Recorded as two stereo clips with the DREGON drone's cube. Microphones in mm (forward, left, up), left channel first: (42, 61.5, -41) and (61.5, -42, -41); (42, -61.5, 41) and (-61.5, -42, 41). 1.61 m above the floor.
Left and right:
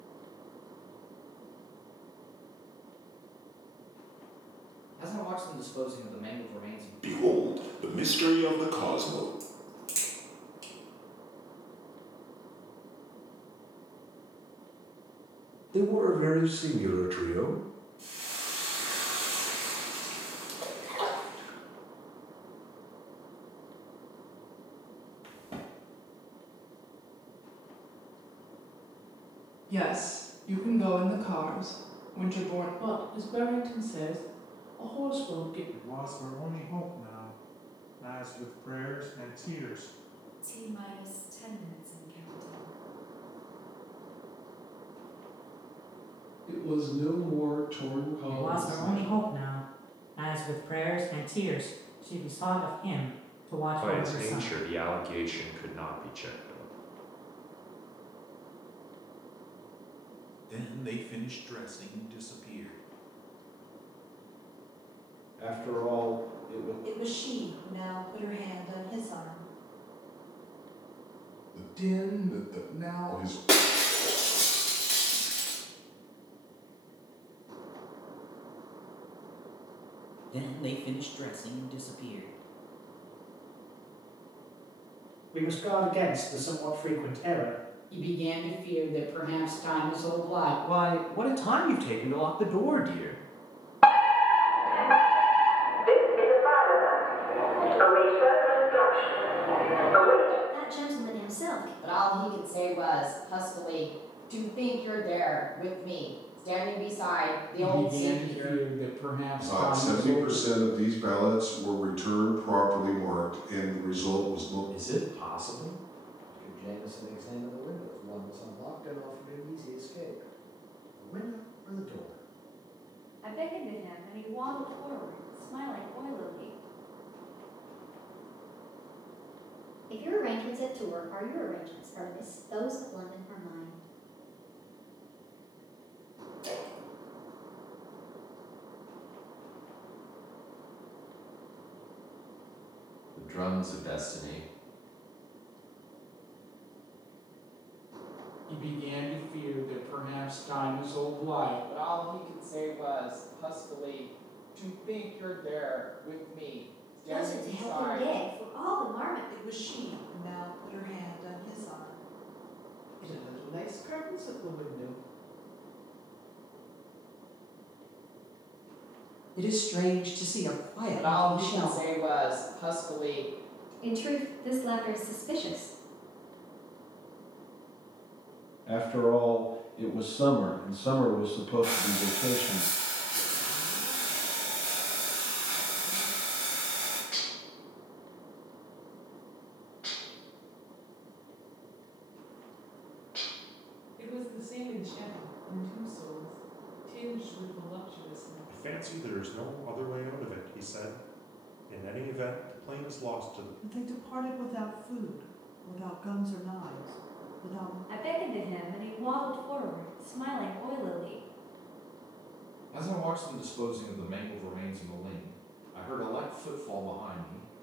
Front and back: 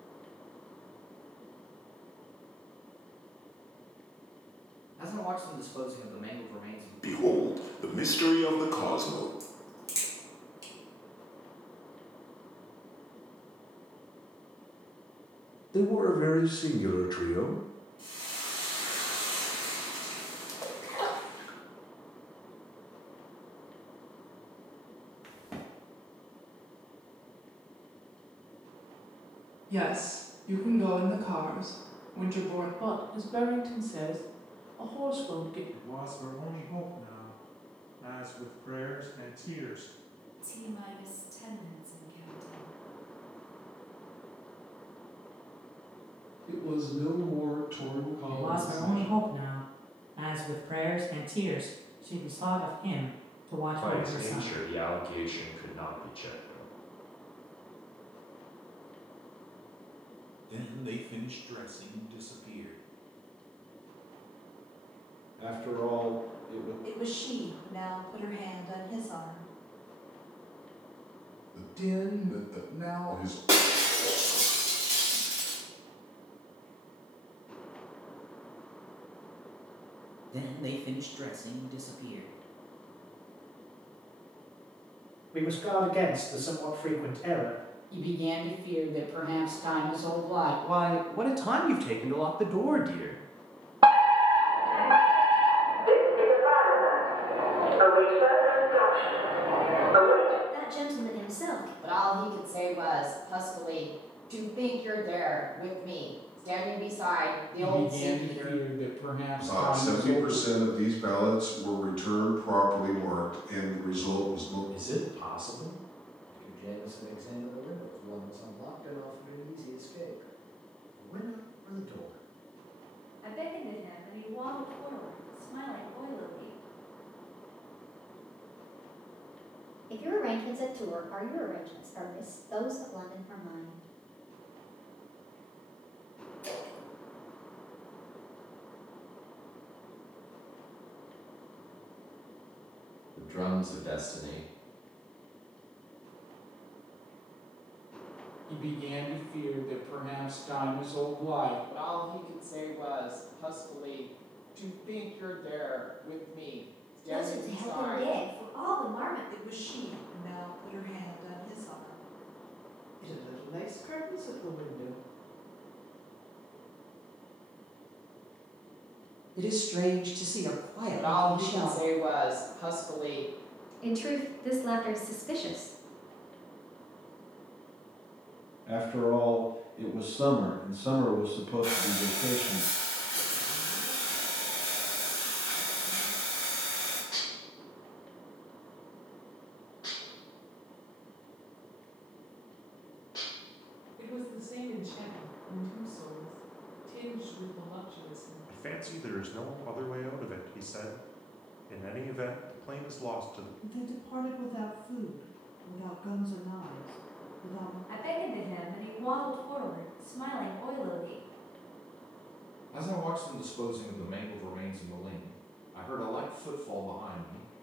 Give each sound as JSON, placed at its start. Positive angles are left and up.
{"t": 5.0, "sound": "a man speaking", "azimuth_deg": -80, "distance_m": 1.8}
{"t": 7.0, "sound": "a man speaking", "azimuth_deg": -75, "distance_m": 0.6}
{"t": 9.4, "sound": "a crack", "azimuth_deg": -135, "distance_m": 1.0}
{"t": 15.7, "sound": "a man speaking", "azimuth_deg": -60, "distance_m": 0.6}
{"t": 18.0, "sound": "frying", "azimuth_deg": -60, "distance_m": 1.0}
{"t": 20.5, "sound": "a splash", "azimuth_deg": -75, "distance_m": 0.6}
{"t": 25.2, "sound": "a crack", "azimuth_deg": -100, "distance_m": 1.0}
{"t": 29.7, "sound": "a woman speaking", "azimuth_deg": 105, "distance_m": 1.4}
{"t": 32.8, "sound": "a woman speaking", "azimuth_deg": -105, "distance_m": 1.4}
{"t": 35.7, "sound": "a man speaking", "azimuth_deg": 50, "distance_m": 1.5}
{"t": 40.4, "sound": "a woman speaking", "azimuth_deg": 45, "distance_m": 1.0}
{"t": 46.5, "sound": "a woman speaking", "azimuth_deg": -130, "distance_m": 1.5}
{"t": 48.3, "sound": "a man speaking", "azimuth_deg": 135, "distance_m": 1.1}
{"t": 53.8, "sound": "a man speaking", "azimuth_deg": 10, "distance_m": 0.6}
{"t": 60.5, "sound": "a man speaking", "azimuth_deg": -170, "distance_m": 0.7}
{"t": 65.4, "sound": "a man speaking", "azimuth_deg": -150, "distance_m": 0.9}
{"t": 66.8, "sound": "a woman speaking", "azimuth_deg": -90, "distance_m": 1.6}
{"t": 71.5, "sound": "a man speaking", "azimuth_deg": -130, "distance_m": 1.3}
{"t": 73.5, "sound": "breaking glass", "azimuth_deg": -175, "distance_m": 1.2}
{"t": 80.3, "sound": "a man speaking", "azimuth_deg": 120, "distance_m": 0.5}
{"t": 85.3, "sound": "a man speaking", "azimuth_deg": -90, "distance_m": 1.5}
{"t": 87.9, "sound": "a woman speaking", "azimuth_deg": 120, "distance_m": 1.0}
{"t": 90.6, "sound": "a man speaking", "azimuth_deg": 85, "distance_m": 0.6}
{"t": 93.8, "sound": "a fire alarm", "azimuth_deg": 180, "distance_m": 0.6}
{"t": 100.5, "sound": "a woman speaking", "azimuth_deg": -105, "distance_m": 1.6}
{"t": 101.8, "sound": "a woman speaking", "azimuth_deg": 115, "distance_m": 0.9}
{"t": 107.6, "sound": "a woman speaking", "azimuth_deg": -20, "distance_m": 0.5}
{"t": 109.4, "sound": "a man speaking", "azimuth_deg": -95, "distance_m": 1.9}
{"t": 114.7, "sound": "a man speaking", "azimuth_deg": -150, "distance_m": 1.1}
{"t": 116.3, "sound": "a man speaking", "azimuth_deg": -125, "distance_m": 1.4}
{"t": 123.2, "sound": "a woman speaking", "azimuth_deg": -115, "distance_m": 1.9}
{"t": 129.9, "sound": "a woman speaking", "azimuth_deg": -90, "distance_m": 1.5}
{"t": 136.4, "sound": "a splash", "azimuth_deg": -80, "distance_m": 0.5}
{"t": 143.2, "sound": "a man speaking", "azimuth_deg": 40, "distance_m": 1.0}
{"t": 148.5, "sound": "a woman speaking", "azimuth_deg": -105, "distance_m": 2.0}
{"t": 151.7, "sound": "a woman speaking", "azimuth_deg": -115, "distance_m": 1.2}
{"t": 157.1, "sound": "a woman speaking", "azimuth_deg": -125, "distance_m": 1.4}
{"t": 159.3, "sound": "a woman speaking", "azimuth_deg": 50, "distance_m": 0.8}
{"t": 163.0, "sound": "a woman speaking", "azimuth_deg": -70, "distance_m": 0.7}
{"t": 169.4, "sound": "a woman speaking", "azimuth_deg": 130, "distance_m": 0.7}
{"t": 171.0, "sound": "a woman speaking", "azimuth_deg": -125, "distance_m": 1.5}
{"t": 173.8, "sound": "a woman speaking", "azimuth_deg": -95, "distance_m": 0.9}
{"t": 178.7, "sound": "a man speaking", "azimuth_deg": 105, "distance_m": 0.9}
{"t": 181.6, "sound": "breathing", "azimuth_deg": -60, "distance_m": 1.3}
{"t": 187.1, "sound": "dishes clattering", "azimuth_deg": 25, "distance_m": 0.9}
{"t": 194.0, "sound": "a woman speaking", "azimuth_deg": -135, "distance_m": 1.3}
{"t": 198.5, "sound": "a man speaking", "azimuth_deg": -90, "distance_m": 0.6}
{"t": 203.6, "sound": "a woman speaking", "azimuth_deg": 15, "distance_m": 0.9}
{"t": 207.9, "sound": "a woman speaking", "azimuth_deg": -80, "distance_m": 1.5}
{"t": 212.7, "sound": "a man speaking", "azimuth_deg": -75, "distance_m": 1.3}